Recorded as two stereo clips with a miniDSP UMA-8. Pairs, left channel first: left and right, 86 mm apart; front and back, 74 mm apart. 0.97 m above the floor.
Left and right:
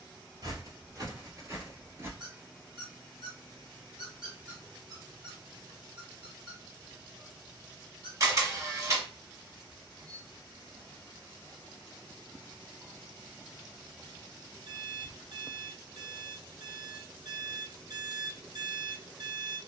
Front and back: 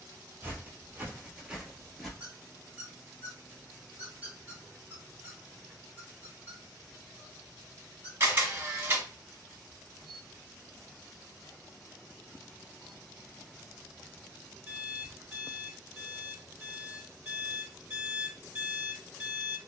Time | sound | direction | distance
0.4 | footsteps | 120° right | 1.5 m
2.2 | a squeak | 110° right | 1.3 m
8.2 | a camera shutter | 130° right | 1.3 m
10.0 | a squeak | 35° right | 1.4 m
14.7 | an alarm clock | 115° right | 1.3 m